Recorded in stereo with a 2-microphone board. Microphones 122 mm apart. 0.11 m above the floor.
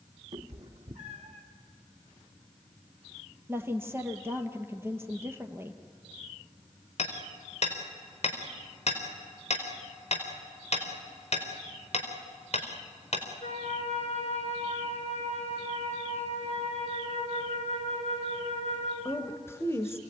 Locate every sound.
0.3 s a cat meowing: 70° right (ahead or behind), 2 m
3.5 s a woman speaking: 20° right (ahead or behind), 2 m
7.0 s hammering: 55° left (ahead or behind), 4 m
13.4 s a flute: 55° left (ahead or behind), 8.5 m
19.1 s a woman speaking: 20° left (ahead or behind), 1.5 m